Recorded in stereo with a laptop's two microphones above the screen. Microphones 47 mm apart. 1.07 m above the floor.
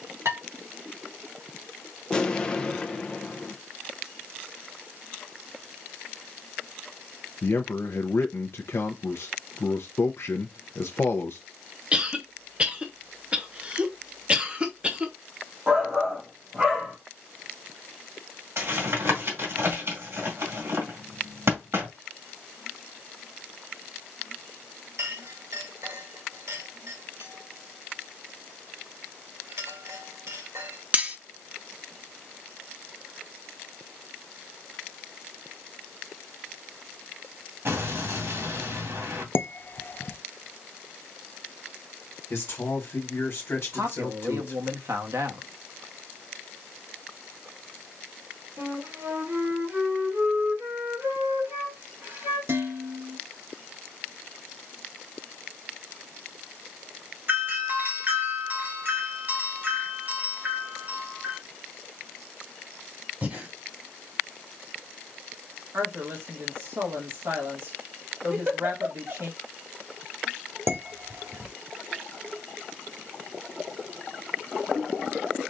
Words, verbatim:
The emperor had written to Count Rostopchin as follows. His tall figure stretched itself to its... a woman found out. Arthur listened in sullen silence, though his rapidly changing...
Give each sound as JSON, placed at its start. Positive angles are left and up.
{"t": 0.2, "sound": "dishes clattering", "side_deg": -85, "distance_m": 2.0}
{"t": 2.1, "sound": "an explosion", "side_deg": 20, "distance_m": 0.7}
{"t": 7.4, "sound": "a man speaking", "side_deg": 60, "distance_m": 0.6}
{"t": 11.9, "sound": "a cough", "side_deg": -25, "distance_m": 0.9}
{"t": 15.7, "sound": "a shout", "side_deg": -30, "distance_m": 0.8}
{"t": 18.6, "sound": "tapping", "side_deg": -70, "distance_m": 2.0}
{"t": 25.0, "sound": "a clink", "side_deg": -85, "distance_m": 3.0}
{"t": 30.9, "sound": "cutlery clinking", "side_deg": -30, "distance_m": 0.8}
{"t": 37.6, "sound": "an explosion", "side_deg": -60, "distance_m": 1.7}
{"t": 39.4, "sound": "dishes clattering", "side_deg": 50, "distance_m": 0.5}
{"t": 42.3, "sound": "a man speaking", "side_deg": 55, "distance_m": 1.5}
{"t": 43.7, "sound": "a man speaking", "side_deg": -85, "distance_m": 1.2}
{"t": 48.6, "sound": "a flute", "side_deg": -65, "distance_m": 3.0}
{"t": 52.5, "sound": "dishes clattering", "side_deg": -70, "distance_m": 2.5}
{"t": 57.3, "sound": "a doorbell", "side_deg": -40, "distance_m": 1.1}
{"t": 63.2, "sound": "breathing", "side_deg": -35, "distance_m": 1.7}
{"t": 65.7, "sound": "a woman speaking", "side_deg": -60, "distance_m": 1.7}
{"t": 68.3, "sound": "a giggle", "side_deg": -40, "distance_m": 1.1}
{"t": 70.7, "sound": "dishes clattering", "side_deg": -70, "distance_m": 1.7}